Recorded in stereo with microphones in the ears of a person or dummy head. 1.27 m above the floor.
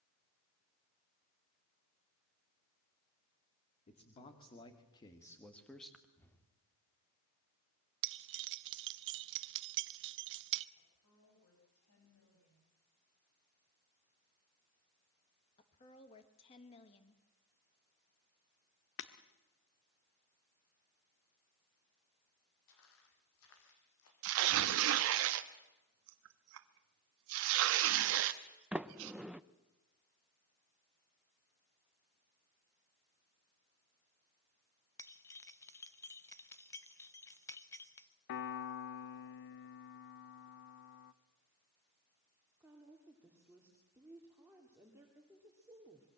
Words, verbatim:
Its box-like case was first A pearl worth ten million. I've looked at this list three times and there isn't a single.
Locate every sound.
3.9 s a man speaking: 35° left (ahead or behind), 3.5 m; by 6.1 s 5° right (ahead or behind), 1.8 m
6.2 s an explosion: 10° left (ahead or behind), 2 m
8.0 s keys jangling: 55° right (ahead or behind), 0.6 m
10.8 s a woman speaking: 70° left (ahead or behind), 9 m
15.6 s a woman speaking: 35° left (ahead or behind), 2 m
19.0 s breaking glass: 45° left (ahead or behind), 1.1 m
22.7 s footsteps: 65° left (ahead or behind), 3.5 m; by 24.1 s 70° left (ahead or behind), 4 m
24.2 s tearing paper: 55° right (ahead or behind), 1.0 m
28.7 s a sliding door: 5° right (ahead or behind), 0.5 m
35.0 s keys jangling: 15° left (ahead or behind), 0.7 m
38.3 s a piano: 55° left (ahead or behind), 0.9 m
42.6 s a woman speaking: 5° right (ahead or behind), 2.5 m